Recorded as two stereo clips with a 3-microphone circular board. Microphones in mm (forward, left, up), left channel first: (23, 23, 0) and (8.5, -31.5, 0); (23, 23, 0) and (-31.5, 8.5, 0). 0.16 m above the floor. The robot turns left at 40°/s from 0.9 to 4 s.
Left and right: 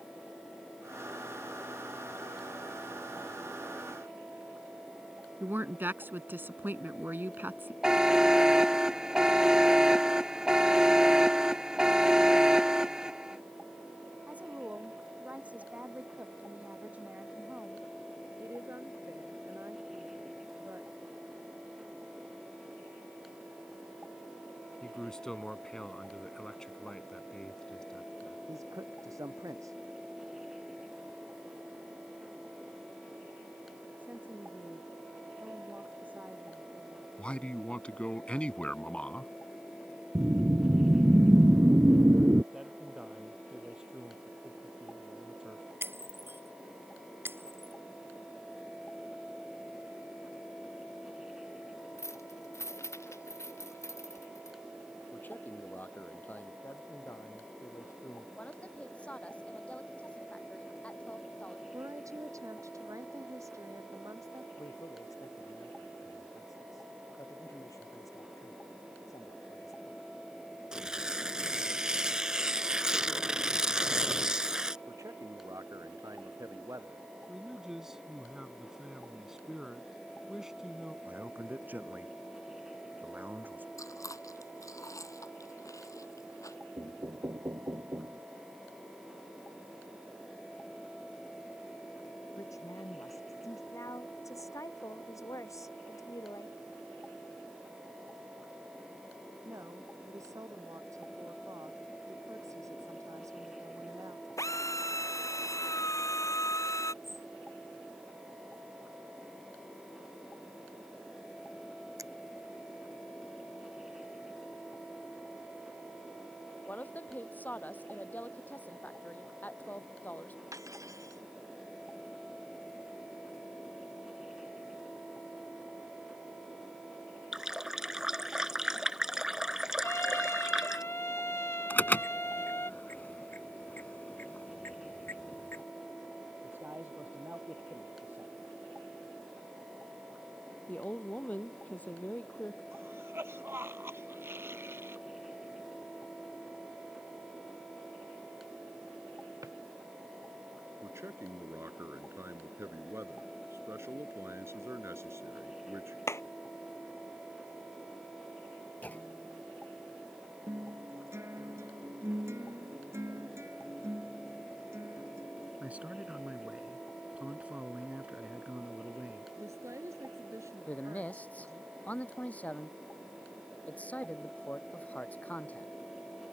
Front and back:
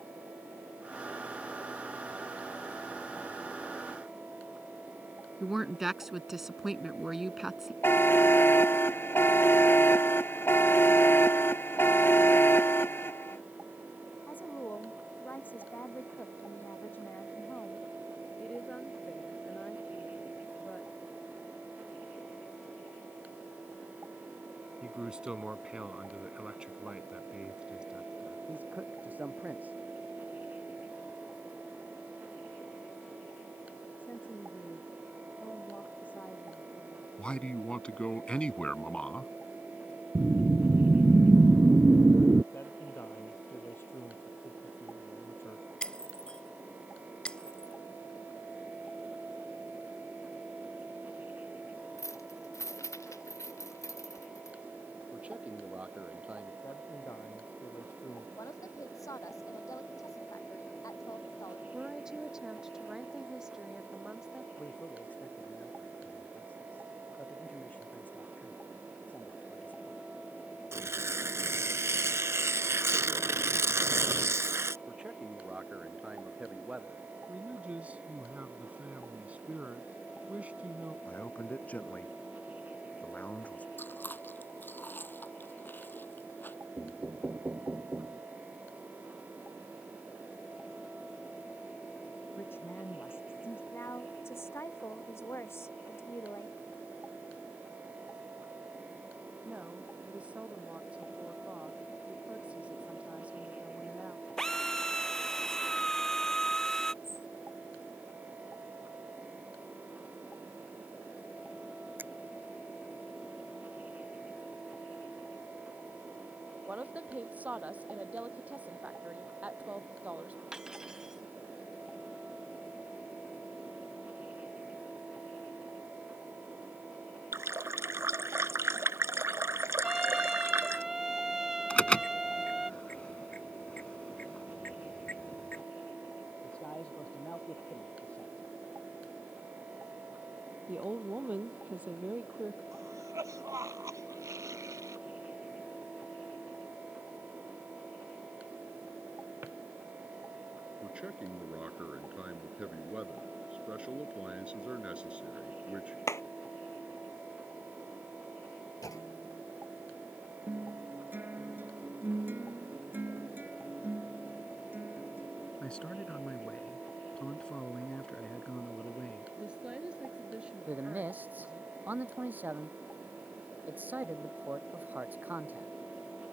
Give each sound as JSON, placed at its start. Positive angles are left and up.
{"t": 5.4, "sound": "a woman speaking", "azimuth_deg": -85}
{"t": 7.8, "sound": "a buzzer", "azimuth_deg": -30}
{"t": 14.3, "sound": "a woman speaking", "azimuth_deg": -40}
{"t": 18.4, "sound": "a woman speaking", "azimuth_deg": -60}
{"t": 24.8, "sound": "a man speaking", "azimuth_deg": 140}
{"t": 28.5, "sound": "a man speaking", "azimuth_deg": -105}
{"t": 34.0, "sound": "a woman speaking", "azimuth_deg": -45}
{"t": 37.2, "sound": "a man speaking", "azimuth_deg": 50}
{"t": 40.1, "sound": "a whoosh", "azimuth_deg": -130}
{"t": 42.5, "sound": "a man speaking", "azimuth_deg": -30}
{"t": 45.8, "sound": "breaking glass", "azimuth_deg": -60}
{"t": 52.0, "sound": "keys jangling", "azimuth_deg": 40}
{"t": 55.1, "sound": "a man speaking", "azimuth_deg": 130}
{"t": 56.6, "sound": "a man speaking", "azimuth_deg": 40}
{"t": 58.4, "sound": "a woman speaking", "azimuth_deg": 5}
{"t": 61.7, "sound": "a woman speaking", "azimuth_deg": -90}
{"t": 64.6, "sound": "a man speaking", "azimuth_deg": 75}
{"t": 70.7, "sound": "tearing paper", "azimuth_deg": 180}
{"t": 74.9, "sound": "a man speaking", "azimuth_deg": -90}
{"t": 77.3, "sound": "a man speaking", "azimuth_deg": -175}
{"t": 81.0, "sound": "a man speaking", "azimuth_deg": -50}
{"t": 83.8, "sound": "chewing", "azimuth_deg": 65}
{"t": 86.8, "sound": "knocking", "azimuth_deg": -105}
{"t": 92.3, "sound": "a woman speaking", "azimuth_deg": 60}
{"t": 93.7, "sound": "a woman speaking", "azimuth_deg": 55}
{"t": 99.5, "sound": "a woman speaking", "azimuth_deg": -100}
{"t": 104.4, "sound": "a drill", "azimuth_deg": 95}
{"t": 107.0, "sound": "a bird", "azimuth_deg": -15}
{"t": 112.0, "sound": "a finger snap", "azimuth_deg": -115}
{"t": 116.7, "sound": "a woman speaking", "azimuth_deg": 130}
{"t": 120.5, "sound": "cutlery clinking", "azimuth_deg": -90}
{"t": 127.3, "sound": "a running tap", "azimuth_deg": 175}
{"t": 129.8, "sound": "a trumpet", "azimuth_deg": 110}
{"t": 131.7, "sound": "an alarm", "azimuth_deg": 65}
{"t": 136.4, "sound": "a man speaking", "azimuth_deg": -55}
{"t": 140.7, "sound": "a woman speaking", "azimuth_deg": 135}
{"t": 142.7, "sound": "a cough", "azimuth_deg": -145}
{"t": 149.4, "sound": "a drawer", "azimuth_deg": -120}
{"t": 150.8, "sound": "a man speaking", "azimuth_deg": -105}
{"t": 156.1, "sound": "a clap", "azimuth_deg": 45}
{"t": 158.8, "sound": "a clunk", "azimuth_deg": 15}
{"t": 160.5, "sound": "a guitar", "azimuth_deg": -120}
{"t": 165.6, "sound": "a man speaking", "azimuth_deg": -50}
{"t": 169.3, "sound": "a woman speaking", "azimuth_deg": -100}
{"t": 170.7, "sound": "a man speaking", "azimuth_deg": 135}